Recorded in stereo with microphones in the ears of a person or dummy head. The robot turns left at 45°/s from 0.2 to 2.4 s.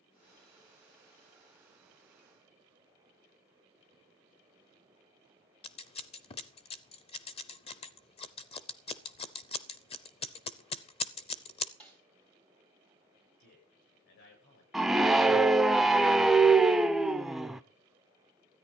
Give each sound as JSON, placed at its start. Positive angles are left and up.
{"t": 5.6, "sound": "scissors", "side_deg": 30, "distance_m": 0.7}
{"t": 11.8, "sound": "a snare drum", "side_deg": 5, "distance_m": 4.5}
{"t": 13.4, "sound": "a man speaking", "side_deg": 70, "distance_m": 9.5}
{"t": 14.7, "sound": "a scream", "side_deg": -5, "distance_m": 0.5}